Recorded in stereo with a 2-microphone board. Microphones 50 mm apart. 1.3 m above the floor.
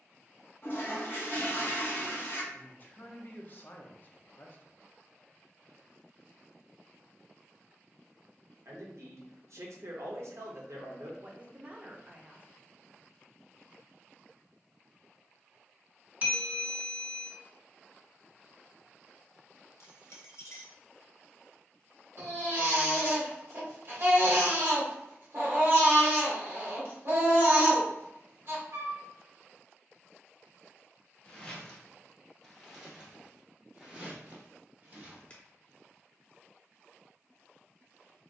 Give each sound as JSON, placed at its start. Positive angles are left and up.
{"t": 0.6, "sound": "a toilet flushing", "side_deg": 45, "distance_m": 0.9}
{"t": 2.5, "sound": "a man speaking", "side_deg": 35, "distance_m": 0.5}
{"t": 8.7, "sound": "a man speaking", "side_deg": -65, "distance_m": 0.8}
{"t": 11.2, "sound": "a woman speaking", "side_deg": -30, "distance_m": 0.6}
{"t": 16.2, "sound": "a bell", "side_deg": -30, "distance_m": 1.7}
{"t": 19.8, "sound": "keys jangling", "side_deg": 65, "distance_m": 0.8}
{"t": 22.2, "sound": "a baby crying", "side_deg": -50, "distance_m": 1.2}
{"t": 28.7, "sound": "a flute", "side_deg": -65, "distance_m": 0.9}
{"t": 31.2, "sound": "footsteps", "side_deg": 20, "distance_m": 1.5}
{"t": 35.3, "sound": "a finger snap", "side_deg": 25, "distance_m": 0.9}